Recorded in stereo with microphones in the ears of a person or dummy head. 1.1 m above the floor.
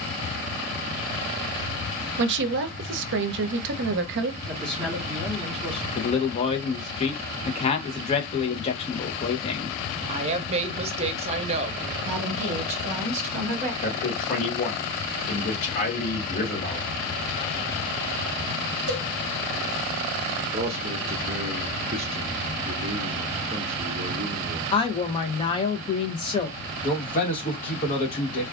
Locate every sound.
2.2 s a woman speaking: 60° right (ahead or behind), 0.5 m
4.5 s a woman speaking: 5° right (ahead or behind), 1.1 m
6.0 s a man speaking: 30° left (ahead or behind), 0.6 m
10.1 s a woman speaking: 30° right (ahead or behind), 0.6 m
12.1 s a woman speaking: 35° right (ahead or behind), 0.8 m
13.8 s a man speaking: 30° left (ahead or behind), 1.4 m
18.9 s a cowbell: 60° right (ahead or behind), 0.8 m
20.5 s a man speaking: 25° right (ahead or behind), 0.5 m
24.7 s a woman speaking: 25° left (ahead or behind), 0.6 m
26.8 s a man speaking: 40° left (ahead or behind), 1.1 m